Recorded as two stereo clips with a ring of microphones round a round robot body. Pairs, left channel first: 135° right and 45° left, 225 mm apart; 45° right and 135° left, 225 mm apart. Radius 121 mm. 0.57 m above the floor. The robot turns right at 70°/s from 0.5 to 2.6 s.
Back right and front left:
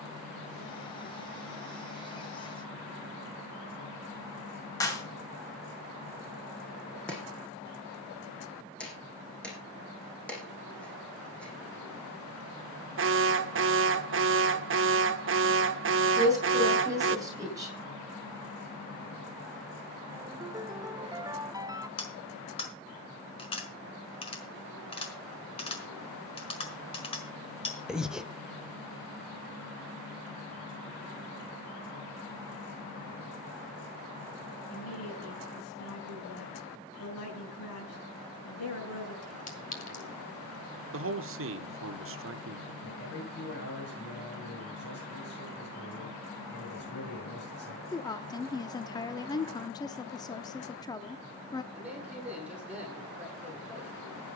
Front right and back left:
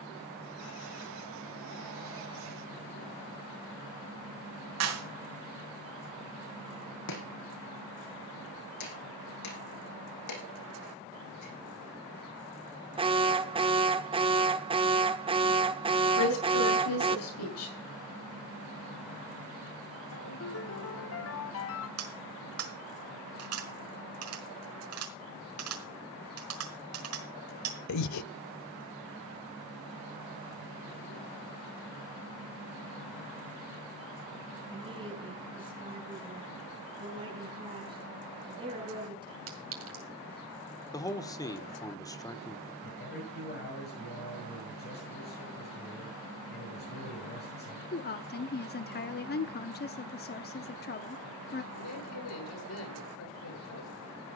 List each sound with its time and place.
4.8 s a clap: 150° left, 4 m
7.1 s chopping: 50° right, 5 m
13.0 s an alarm: 70° left, 0.8 m
16.2 s a woman speaking: 30° right, 6.5 m
20.1 s a ringtone: 30° right, 1.1 m
22.0 s cutlery clinking: 160° left, 4.5 m
27.9 s breathing: 45° right, 0.8 m
34.7 s a woman speaking: 155° right, 7.5 m
39.5 s a clink: 170° left, 5 m
40.9 s a man speaking: 30° left, 1.3 m
42.8 s a man speaking: 90° right, 9.5 m
47.9 s a woman speaking: 70° right, 0.9 m
51.7 s a man speaking: 40° right, 8.5 m